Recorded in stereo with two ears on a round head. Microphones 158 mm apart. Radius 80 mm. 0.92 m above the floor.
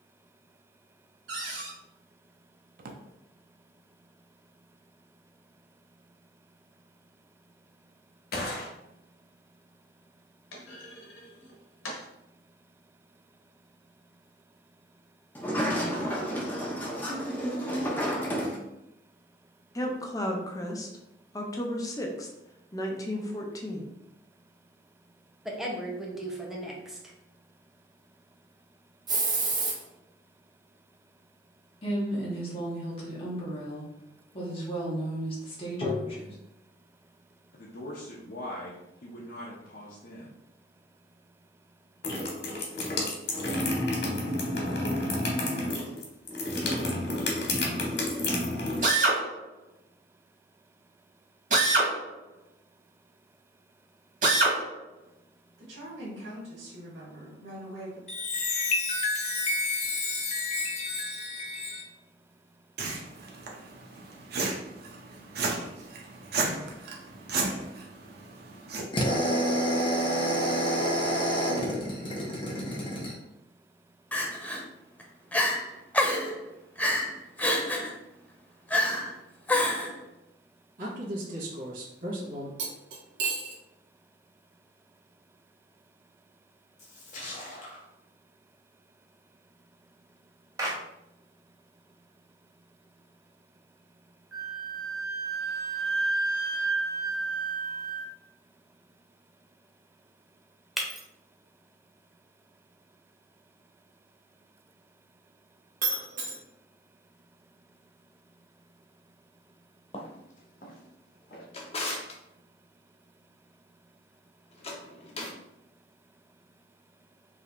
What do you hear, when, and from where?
1.3 s a cupboard door: 65° right (ahead or behind), 1.6 m
2.8 s a drawer: 55° right (ahead or behind), 0.6 m
8.3 s a gunshot: 60° left (ahead or behind), 1.0 m
10.5 s a clunk: 80° left, 1.2 m
15.3 s a sliding door: 10° left (ahead or behind), 0.8 m
19.8 s a woman speaking: 20° left (ahead or behind), 0.7 m
25.4 s a woman speaking: 5° right (ahead or behind), 1.0 m
29.1 s a hiss: 25° right (ahead or behind), 1.2 m
31.8 s a woman speaking: 35° left (ahead or behind), 1.6 m
35.8 s tapping: 35° left (ahead or behind), 2.0 m
37.5 s a man speaking: 60° left (ahead or behind), 0.8 m
42.0 s dripping: 65° left (ahead or behind), 1.2 m
48.8 s a drill: 50° right (ahead or behind), 2 m
55.6 s a woman speaking: 70° right (ahead or behind), 2.0 m
58.1 s a chime: 40° left (ahead or behind), 0.7 m
62.8 s a whoosh: 65° right (ahead or behind), 0.9 m
68.9 s a drill: 30° left (ahead or behind), 1.2 m
74.1 s crying: 10° left (ahead or behind), 0.7 m
80.8 s a man speaking: 55° right (ahead or behind), 1.5 m
82.6 s cutlery clinking: 85° right, 1.3 m
86.8 s a splash: 45° left (ahead or behind), 1.5 m
90.6 s a clap: 20° right (ahead or behind), 0.9 m
94.3 s a flute: centre (ahead or behind), 1.0 m
100.8 s breaking glass: centre (ahead or behind), 0.8 m
105.8 s breaking glass: 50° right (ahead or behind), 1.4 m
109.9 s footsteps: 35° left (ahead or behind), 1.2 m; by 111.4 s 55° left (ahead or behind), 2.5 m
111.5 s a drawer: 35° left (ahead or behind), 0.8 m